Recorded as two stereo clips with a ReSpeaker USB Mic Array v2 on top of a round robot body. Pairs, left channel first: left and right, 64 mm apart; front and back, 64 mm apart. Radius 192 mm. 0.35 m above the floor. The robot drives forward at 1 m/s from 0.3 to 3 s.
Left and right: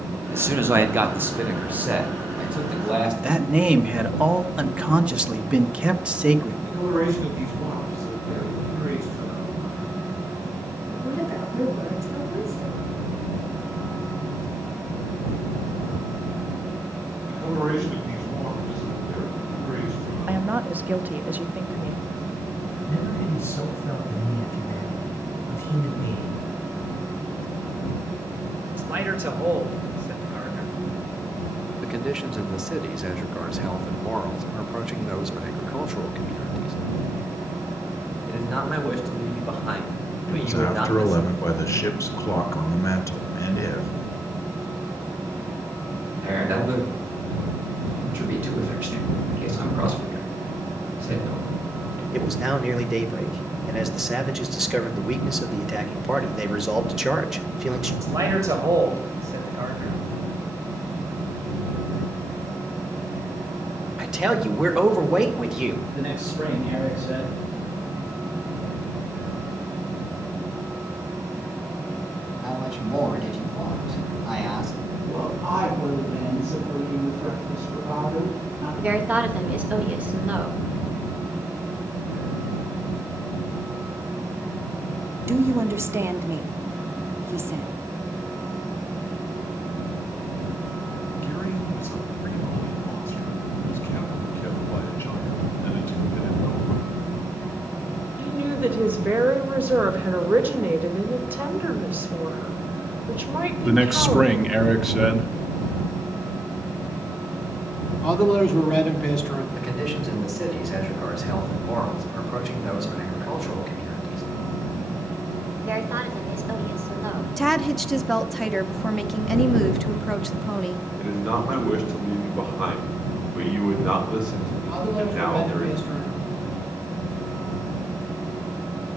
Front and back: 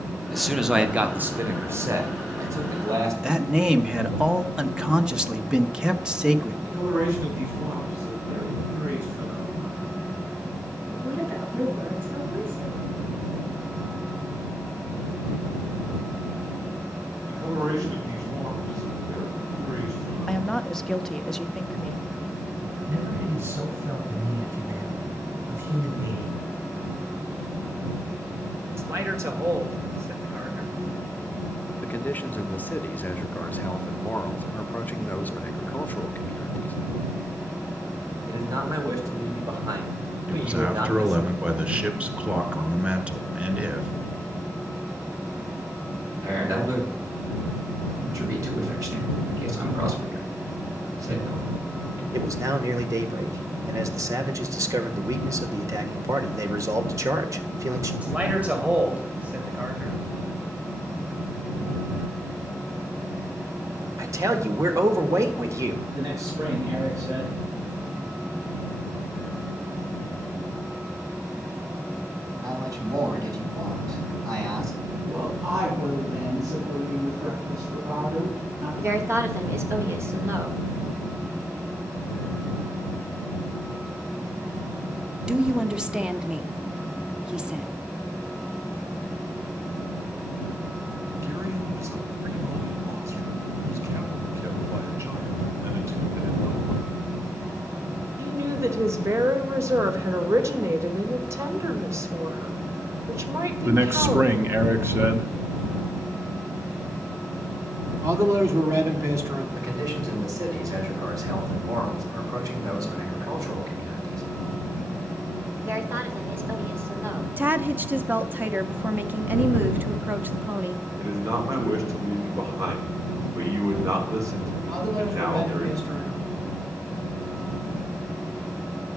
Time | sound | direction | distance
0.3 | a man speaking | 80° right | 1.5 m
3.2 | a man speaking | 125° right | 1.1 m
6.6 | a man speaking | 135° right | 6 m
10.9 | a woman speaking | 130° right | 6.5 m
17.3 | a man speaking | 155° right | 4 m
20.3 | a woman speaking | 75° right | 0.9 m
22.9 | a man speaking | 135° left | 3.5 m
28.8 | a man speaking | 145° right | 2 m
31.8 | a man speaking | 20° right | 1.2 m
38.3 | a man speaking | straight behind | 3 m
40.3 | a man speaking | 115° left | 1.7 m
46.2 | a man speaking | 150° right | 6 m
52.1 | a man speaking | 170° right | 1.8 m
58.0 | a man speaking | 115° right | 2.5 m
64.0 | a man speaking | 170° right | 2.0 m
65.9 | a man speaking | 160° right | 6.5 m
72.4 | a man speaking | 170° right | 5 m
75.1 | a woman speaking | 150° right | 5 m
78.8 | a woman speaking | 150° right | 2 m
85.2 | a woman speaking | 110° right | 1.2 m
91.2 | a man speaking | 145° left | 2.5 m
98.2 | a woman speaking | 145° right | 1.8 m
103.7 | a man speaking | 175° right | 1.3 m
108.0 | a man speaking | 165° left | 2 m
109.5 | a man speaking | straight behind | 4 m
115.6 | a woman speaking | 135° right | 2 m
117.4 | a woman speaking | 175° left | 1.0 m
121.0 | a man speaking | 160° right | 3.5 m
124.7 | a man speaking | 160° right | 5.5 m